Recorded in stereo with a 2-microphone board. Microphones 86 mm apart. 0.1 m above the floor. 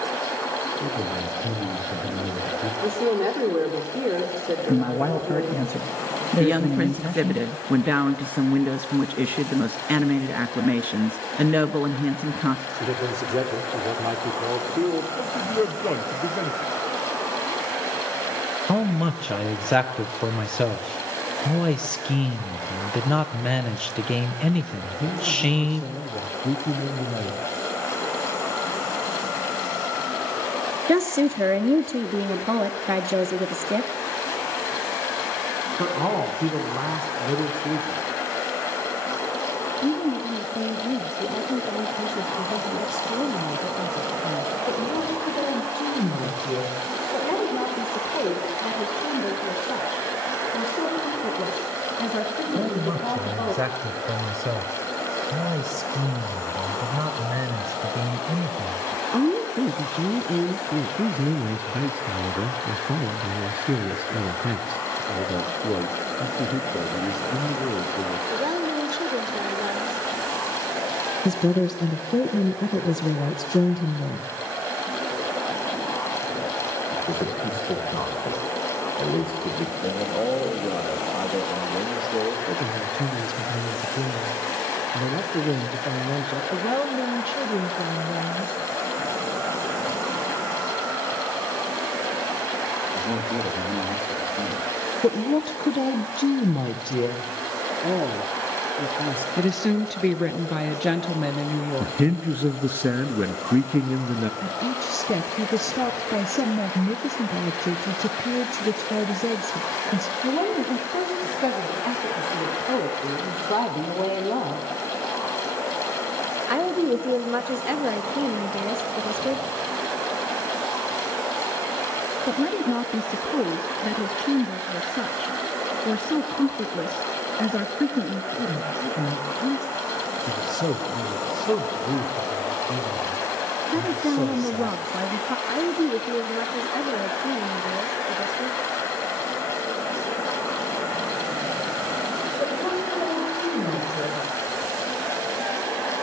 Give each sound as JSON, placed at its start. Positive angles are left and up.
{"t": 0.8, "sound": "a man speaking", "side_deg": 25, "distance_m": 5.0}
{"t": 2.8, "sound": "a woman speaking", "side_deg": -30, "distance_m": 6.5}
{"t": 4.7, "sound": "a man speaking", "side_deg": 30, "distance_m": 2.0}
{"t": 6.4, "sound": "a woman speaking", "side_deg": -20, "distance_m": 1.3}
{"t": 12.7, "sound": "a man speaking", "side_deg": -35, "distance_m": 4.0}
{"t": 15.2, "sound": "a man speaking", "side_deg": 30, "distance_m": 1.9}
{"t": 18.7, "sound": "a man speaking", "side_deg": 10, "distance_m": 2.0}
{"t": 24.8, "sound": "a man speaking", "side_deg": 40, "distance_m": 4.5}
{"t": 30.9, "sound": "a woman speaking", "side_deg": -30, "distance_m": 1.9}
{"t": 35.8, "sound": "a man speaking", "side_deg": 15, "distance_m": 6.5}
{"t": 39.8, "sound": "a woman speaking", "side_deg": 30, "distance_m": 3.5}
{"t": 44.7, "sound": "a woman speaking", "side_deg": 75, "distance_m": 8.0}
{"t": 47.1, "sound": "a woman speaking", "side_deg": 75, "distance_m": 9.0}
{"t": 52.5, "sound": "a man speaking", "side_deg": -25, "distance_m": 1.8}
{"t": 59.1, "sound": "a woman speaking", "side_deg": 0, "distance_m": 2.0}
{"t": 61.0, "sound": "a man speaking", "side_deg": -15, "distance_m": 1.7}
{"t": 65.0, "sound": "a man speaking", "side_deg": 40, "distance_m": 3.0}
{"t": 68.3, "sound": "a woman speaking", "side_deg": -45, "distance_m": 2.0}
{"t": 71.2, "sound": "a woman speaking", "side_deg": 45, "distance_m": 2.0}
{"t": 76.9, "sound": "a man speaking", "side_deg": 75, "distance_m": 8.0}
{"t": 79.8, "sound": "a man speaking", "side_deg": 50, "distance_m": 4.0}
{"t": 82.5, "sound": "a man speaking", "side_deg": 55, "distance_m": 3.0}
{"t": 86.5, "sound": "a woman speaking", "side_deg": 60, "distance_m": 3.0}
{"t": 92.9, "sound": "a man speaking", "side_deg": -15, "distance_m": 5.5}
{"t": 95.0, "sound": "a woman speaking", "side_deg": 60, "distance_m": 2.5}
{"t": 97.8, "sound": "a man speaking", "side_deg": -20, "distance_m": 1.7}
{"t": 99.4, "sound": "a woman speaking", "side_deg": 0, "distance_m": 1.8}
{"t": 101.8, "sound": "a man speaking", "side_deg": -20, "distance_m": 1.1}
{"t": 104.4, "sound": "a woman speaking", "side_deg": 35, "distance_m": 2.0}
{"t": 110.2, "sound": "a woman speaking", "side_deg": 65, "distance_m": 6.5}
{"t": 116.5, "sound": "a woman speaking", "side_deg": -25, "distance_m": 2.5}
{"t": 122.3, "sound": "a woman speaking", "side_deg": 15, "distance_m": 1.5}
{"t": 128.3, "sound": "a woman speaking", "side_deg": 35, "distance_m": 4.0}
{"t": 130.3, "sound": "a man speaking", "side_deg": 45, "distance_m": 4.0}
{"t": 133.7, "sound": "a woman speaking", "side_deg": -20, "distance_m": 1.1}
{"t": 135.5, "sound": "a woman speaking", "side_deg": 45, "distance_m": 2.0}
{"t": 142.4, "sound": "a woman speaking", "side_deg": 45, "distance_m": 9.0}